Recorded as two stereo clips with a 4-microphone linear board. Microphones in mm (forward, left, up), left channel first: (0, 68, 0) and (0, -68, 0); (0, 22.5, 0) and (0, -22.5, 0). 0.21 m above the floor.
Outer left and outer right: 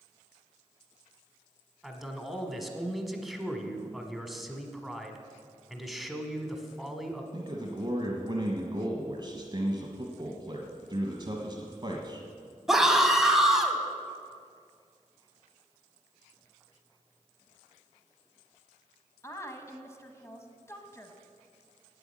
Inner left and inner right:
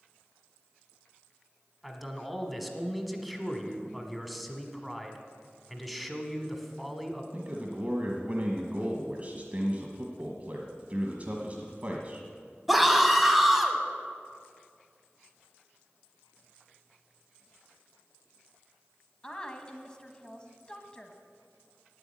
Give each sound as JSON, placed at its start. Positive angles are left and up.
{"t": 1.8, "sound": "a man speaking", "side_deg": 0, "distance_m": 1.3}
{"t": 7.3, "sound": "a man speaking", "side_deg": -35, "distance_m": 1.2}
{"t": 12.7, "sound": "a scream", "side_deg": -5, "distance_m": 1.1}
{"t": 19.2, "sound": "a woman speaking", "side_deg": 20, "distance_m": 1.2}